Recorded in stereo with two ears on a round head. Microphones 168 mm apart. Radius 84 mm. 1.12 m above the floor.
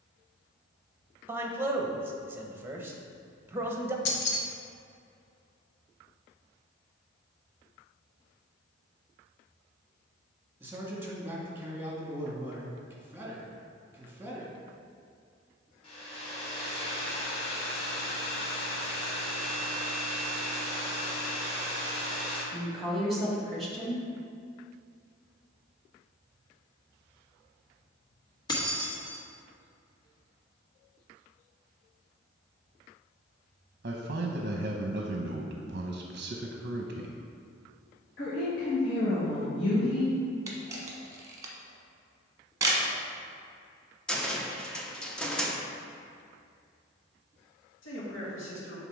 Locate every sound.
1.3 s a man speaking: 10° right (ahead or behind), 1.0 m
4.0 s keys jangling: 60° left (ahead or behind), 0.9 m
10.6 s a man speaking: 10° right (ahead or behind), 1.5 m
15.8 s a hair dryer: 30° left (ahead or behind), 1.9 m
22.5 s a woman speaking: centre (ahead or behind), 1.6 m
28.5 s keys jangling: 20° left (ahead or behind), 1.0 m
33.8 s a man speaking: 50° right (ahead or behind), 0.7 m
38.2 s a woman speaking: 55° left (ahead or behind), 1.6 m
40.5 s a camera shutter: 20° right (ahead or behind), 1.2 m
44.1 s a cupboard door: 5° left (ahead or behind), 0.7 m
47.8 s a man speaking: 75° left (ahead or behind), 2 m